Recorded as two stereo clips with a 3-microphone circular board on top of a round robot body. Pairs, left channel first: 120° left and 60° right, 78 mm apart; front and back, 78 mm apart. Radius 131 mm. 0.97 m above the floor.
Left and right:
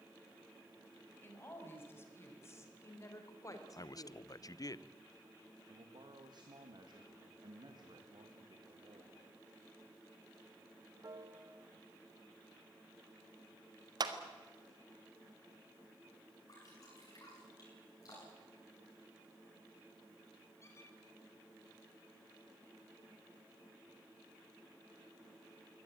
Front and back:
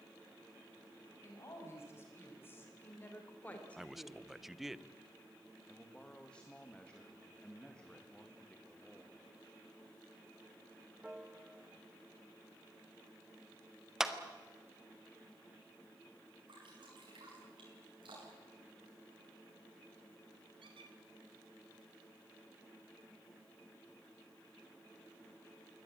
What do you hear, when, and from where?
1.2 s a woman speaking: 55° left, 6.5 m; by 4.2 s 85° left, 2.5 m
3.8 s a man speaking: 95° left, 0.9 m
5.7 s a man speaking: 80° right, 2 m
11.0 s a piano: 105° right, 1.7 m
14.0 s a clap: 95° right, 1.7 m
16.5 s dripping: 165° left, 9 m
20.6 s a squeak: 175° left, 3 m